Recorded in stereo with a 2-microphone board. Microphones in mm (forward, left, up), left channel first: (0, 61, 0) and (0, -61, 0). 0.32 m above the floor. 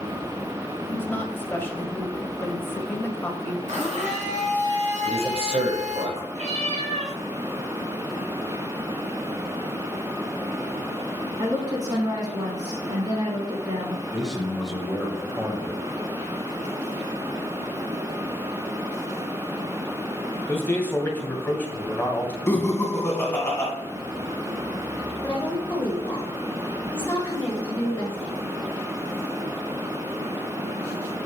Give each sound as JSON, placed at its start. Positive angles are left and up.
{"t": 0.9, "sound": "a woman speaking", "side_deg": 20, "distance_m": 1.2}
{"t": 3.7, "sound": "a blender", "side_deg": -75, "distance_m": 2.0}
{"t": 5.0, "sound": "a man speaking", "side_deg": -50, "distance_m": 1.2}
{"t": 6.3, "sound": "a cat meowing", "side_deg": -75, "distance_m": 2.5}
{"t": 11.4, "sound": "a woman speaking", "side_deg": -35, "distance_m": 3.5}
{"t": 14.1, "sound": "a man speaking", "side_deg": -5, "distance_m": 1.6}
{"t": 20.5, "sound": "a man speaking", "side_deg": 15, "distance_m": 1.6}
{"t": 22.5, "sound": "laughter", "side_deg": 20, "distance_m": 2.0}
{"t": 25.2, "sound": "a woman speaking", "side_deg": 20, "distance_m": 1.5}